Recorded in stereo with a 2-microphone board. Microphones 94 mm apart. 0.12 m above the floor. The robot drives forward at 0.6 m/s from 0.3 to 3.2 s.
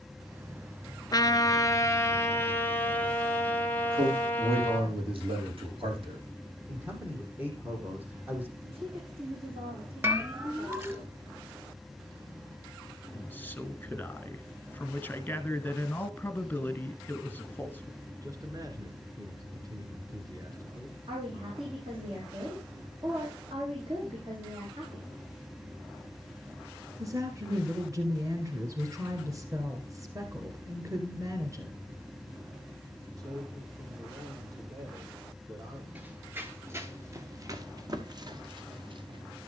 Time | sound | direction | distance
1.1 | a trumpet | 40° left (ahead or behind) | 0.8 m
3.9 | a man speaking | 60° right (ahead or behind) | 7 m
6.7 | a man speaking | 15° right (ahead or behind) | 5 m
8.6 | a woman speaking | 70° right (ahead or behind) | 7.5 m
10.0 | a bell | 25° right (ahead or behind) | 2.5 m
13.1 | a man speaking | 20° left (ahead or behind) | 1.2 m
18.2 | a man speaking | 35° right (ahead or behind) | 2 m
21.1 | a woman speaking | 60° right (ahead or behind) | 4.5 m
27.0 | a woman speaking | 30° right (ahead or behind) | 1.7 m
33.2 | a man speaking | 40° right (ahead or behind) | 6.5 m
36.0 | running footsteps | 15° right (ahead or behind) | 2.5 m